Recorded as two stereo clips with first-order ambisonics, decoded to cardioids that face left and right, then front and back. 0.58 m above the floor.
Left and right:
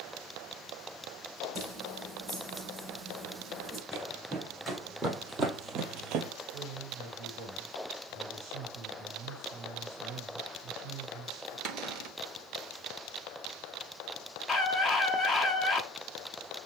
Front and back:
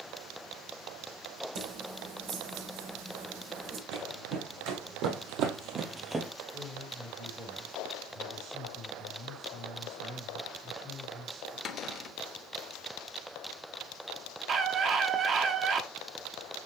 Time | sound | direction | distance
1.6 | keys jangling | 165° right | 1.9 m
3.9 | running footsteps | straight behind | 3 m
6.5 | a man speaking | 125° right | 2.5 m
11.7 | a cupboard door | 55° right | 0.8 m
14.5 | a scream | 160° left | 0.7 m